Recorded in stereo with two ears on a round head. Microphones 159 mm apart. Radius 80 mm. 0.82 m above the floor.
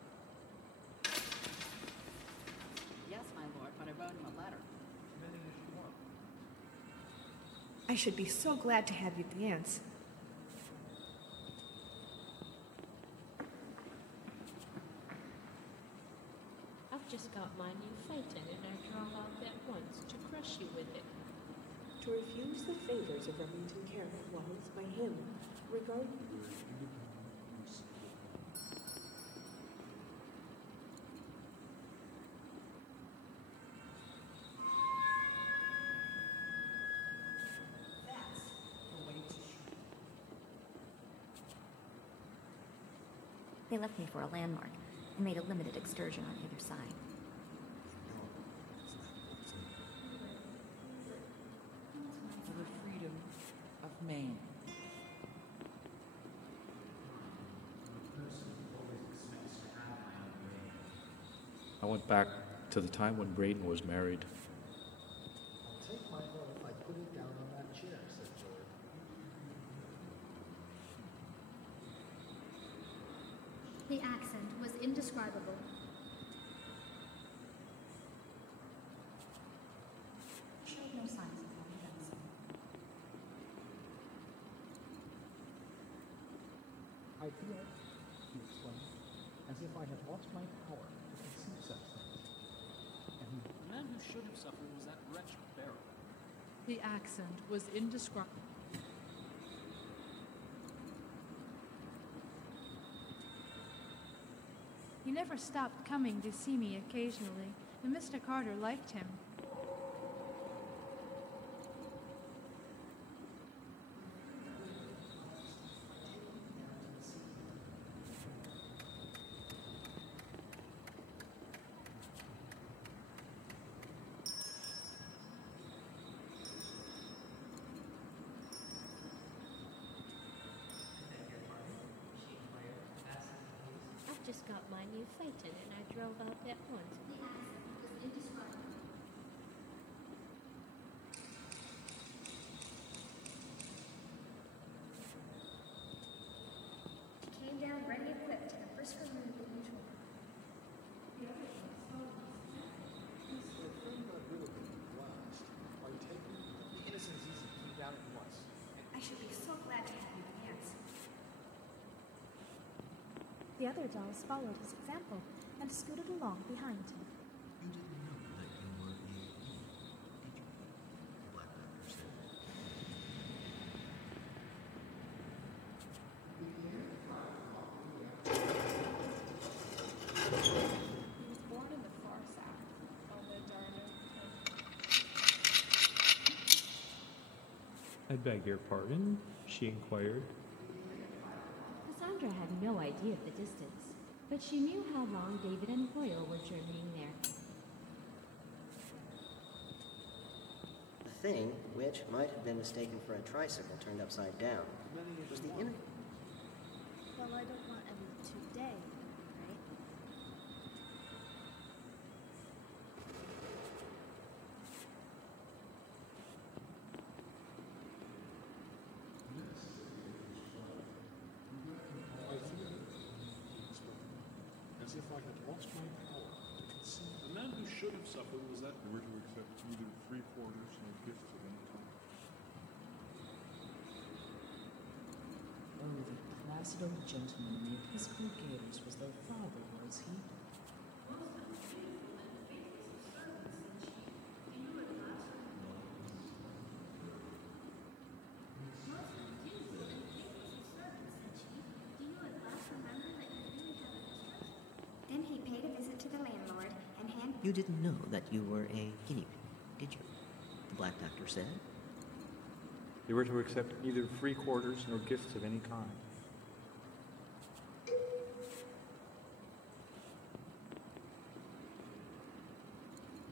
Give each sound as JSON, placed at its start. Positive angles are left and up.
{"t": 1.0, "sound": "a crack", "side_deg": 0, "distance_m": 2.0}
{"t": 3.1, "sound": "a woman speaking", "side_deg": -5, "distance_m": 1.8}
{"t": 5.0, "sound": "a man speaking", "side_deg": 25, "distance_m": 4.5}
{"t": 7.9, "sound": "a woman speaking", "side_deg": -45, "distance_m": 0.8}
{"t": 13.4, "sound": "running footsteps", "side_deg": -80, "distance_m": 3.5}
{"t": 16.9, "sound": "a woman speaking", "side_deg": 30, "distance_m": 1.5}
{"t": 22.0, "sound": "a woman speaking", "side_deg": -45, "distance_m": 1.9}
{"t": 26.2, "sound": "a man speaking", "side_deg": -60, "distance_m": 1.8}
{"t": 28.5, "sound": "a doorbell", "side_deg": -15, "distance_m": 3.5}
{"t": 34.6, "sound": "a flute", "side_deg": -25, "distance_m": 8.0}
{"t": 37.9, "sound": "a man speaking", "side_deg": 5, "distance_m": 5.0}
{"t": 43.7, "sound": "a woman speaking", "side_deg": 10, "distance_m": 0.8}
{"t": 47.8, "sound": "a man speaking", "side_deg": 70, "distance_m": 2.5}
{"t": 50.0, "sound": "a woman speaking", "side_deg": -55, "distance_m": 7.0}
{"t": 52.5, "sound": "a woman speaking", "side_deg": -35, "distance_m": 1.2}
{"t": 54.7, "sound": "a guitar", "side_deg": -80, "distance_m": 4.5}
{"t": 57.0, "sound": "a woman speaking", "side_deg": -65, "distance_m": 8.5}
{"t": 61.8, "sound": "a man speaking", "side_deg": 40, "distance_m": 0.6}
{"t": 65.7, "sound": "a man speaking", "side_deg": -10, "distance_m": 3.0}
{"t": 68.9, "sound": "a man speaking", "side_deg": 20, "distance_m": 8.5}
{"t": 73.9, "sound": "a woman speaking", "side_deg": 50, "distance_m": 1.3}
{"t": 80.6, "sound": "a woman speaking", "side_deg": -80, "distance_m": 3.5}
{"t": 87.2, "sound": "a man speaking", "side_deg": -10, "distance_m": 0.9}
{"t": 93.6, "sound": "a man speaking", "side_deg": 25, "distance_m": 1.2}
{"t": 96.7, "sound": "a woman speaking", "side_deg": 45, "distance_m": 0.5}
{"t": 98.3, "sound": "a drawer", "side_deg": -40, "distance_m": 1.5}
{"t": 105.0, "sound": "a woman speaking", "side_deg": 0, "distance_m": 0.6}
{"t": 109.4, "sound": "a whoosh", "side_deg": 25, "distance_m": 1.2}
{"t": 114.0, "sound": "a man speaking", "side_deg": -75, "distance_m": 7.0}
{"t": 117.3, "sound": "a bell", "side_deg": -55, "distance_m": 1.3}
{"t": 124.2, "sound": "a doorbell", "side_deg": -85, "distance_m": 8.0}
{"t": 131.0, "sound": "a man speaking", "side_deg": -65, "distance_m": 7.0}
{"t": 134.1, "sound": "a woman speaking", "side_deg": -40, "distance_m": 0.8}
{"t": 137.1, "sound": "a woman speaking", "side_deg": -25, "distance_m": 8.5}
{"t": 141.1, "sound": "scissors", "side_deg": -70, "distance_m": 8.5}
{"t": 147.2, "sound": "a woman speaking", "side_deg": 55, "distance_m": 4.5}
{"t": 151.2, "sound": "a woman speaking", "side_deg": -40, "distance_m": 8.5}
{"t": 153.6, "sound": "a man speaking", "side_deg": -40, "distance_m": 1.7}
{"t": 156.7, "sound": "a man speaking", "side_deg": -25, "distance_m": 2.5}
{"t": 158.9, "sound": "a woman speaking", "side_deg": 55, "distance_m": 5.0}
{"t": 163.6, "sound": "a woman speaking", "side_deg": -15, "distance_m": 0.8}
{"t": 167.6, "sound": "a man speaking", "side_deg": 75, "distance_m": 4.0}
{"t": 172.4, "sound": "an explosion", "side_deg": 40, "distance_m": 5.0}
{"t": 176.2, "sound": "a man speaking", "side_deg": -60, "distance_m": 9.5}
{"t": 178.2, "sound": "a sliding door", "side_deg": 40, "distance_m": 1.0}
{"t": 181.2, "sound": "a woman speaking", "side_deg": -35, "distance_m": 1.9}
{"t": 184.5, "sound": "breathing", "side_deg": 55, "distance_m": 0.9}
{"t": 188.1, "sound": "a man speaking", "side_deg": 35, "distance_m": 0.5}
{"t": 190.5, "sound": "a man speaking", "side_deg": -80, "distance_m": 6.0}
{"t": 191.8, "sound": "a woman speaking", "side_deg": -45, "distance_m": 0.9}
{"t": 197.2, "sound": "cutlery clinking", "side_deg": 85, "distance_m": 1.1}
{"t": 201.1, "sound": "a man speaking", "side_deg": 75, "distance_m": 1.4}
{"t": 204.8, "sound": "a man speaking", "side_deg": -30, "distance_m": 2.5}
{"t": 207.2, "sound": "a woman speaking", "side_deg": 45, "distance_m": 0.9}
{"t": 213.0, "sound": "an explosion", "side_deg": -55, "distance_m": 1.7}
{"t": 219.3, "sound": "a man speaking", "side_deg": -30, "distance_m": 7.0}
{"t": 222.3, "sound": "a man speaking", "side_deg": 40, "distance_m": 2.0}
{"t": 227.2, "sound": "a man speaking", "side_deg": -55, "distance_m": 1.8}
{"t": 228.8, "sound": "a man speaking", "side_deg": -45, "distance_m": 0.9}
{"t": 235.8, "sound": "a woman speaking", "side_deg": -50, "distance_m": 1.4}
{"t": 241.0, "sound": "a woman speaking", "side_deg": -75, "distance_m": 8.5}
{"t": 245.5, "sound": "a man speaking", "side_deg": -50, "distance_m": 9.5}
{"t": 248.8, "sound": "a woman speaking", "side_deg": 45, "distance_m": 7.0}
{"t": 255.1, "sound": "a woman speaking", "side_deg": 70, "distance_m": 1.9}
{"t": 257.4, "sound": "a man speaking", "side_deg": 40, "distance_m": 0.7}
{"t": 263.1, "sound": "a man speaking", "side_deg": 5, "distance_m": 0.9}
{"t": 267.9, "sound": "a cowbell", "side_deg": 80, "distance_m": 2.0}